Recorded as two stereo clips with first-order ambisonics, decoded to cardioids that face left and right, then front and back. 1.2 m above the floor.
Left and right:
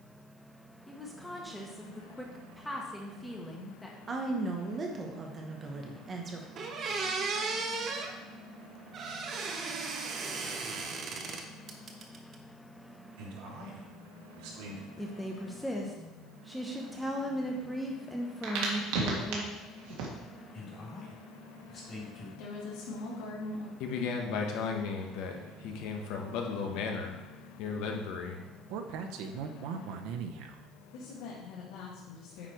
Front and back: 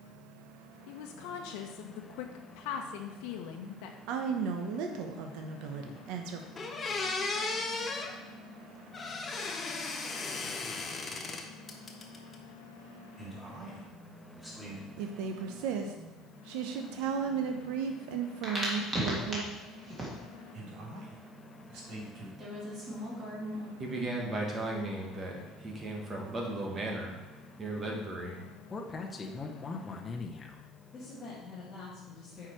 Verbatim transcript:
He was conscious of the quick passing feeling that I know little of the nobility, answered. And I, exclaimed. If they persist, she should tell him in a brief and firm way. And I, exclaimed too. There was a small garden. He began by telling me that he came from Ludlow Manor, near Ledbury. Poor Patsy won't want one anyhow. This event had a lasting despair.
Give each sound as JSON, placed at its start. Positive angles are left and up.
{"t": 0.9, "sound": "a woman speaking", "azimuth_deg": 5, "distance_m": 0.9}
{"t": 4.1, "sound": "a woman speaking", "azimuth_deg": -155, "distance_m": 0.9}
{"t": 6.5, "sound": "a squeak", "azimuth_deg": -65, "distance_m": 0.8}
{"t": 13.2, "sound": "a man speaking", "azimuth_deg": -105, "distance_m": 2.5}
{"t": 15.0, "sound": "a woman speaking", "azimuth_deg": 180, "distance_m": 0.8}
{"t": 18.4, "sound": "a crack", "azimuth_deg": -110, "distance_m": 1.8}
{"t": 20.5, "sound": "a man speaking", "azimuth_deg": 155, "distance_m": 3.0}
{"t": 22.4, "sound": "a woman speaking", "azimuth_deg": 110, "distance_m": 2.5}
{"t": 23.8, "sound": "a man speaking", "azimuth_deg": 115, "distance_m": 1.4}
{"t": 28.7, "sound": "a man speaking", "azimuth_deg": -75, "distance_m": 0.7}
{"t": 30.9, "sound": "a woman speaking", "azimuth_deg": 70, "distance_m": 2.0}